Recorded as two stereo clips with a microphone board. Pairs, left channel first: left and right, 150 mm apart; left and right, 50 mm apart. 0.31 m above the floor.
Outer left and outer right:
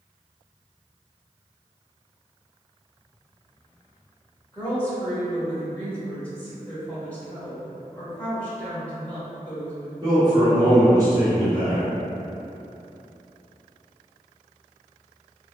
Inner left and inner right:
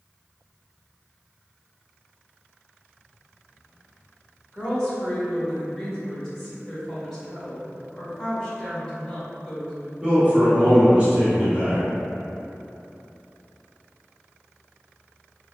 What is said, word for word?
Girls hurried over the greensward to seek their father's kettle, or crouched down to milk those with Philip for a moment was taken aback.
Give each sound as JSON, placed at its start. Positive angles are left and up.
{"t": 4.5, "sound": "a woman speaking", "side_deg": 10, "distance_m": 1.2}
{"t": 10.0, "sound": "a man speaking", "side_deg": -25, "distance_m": 1.2}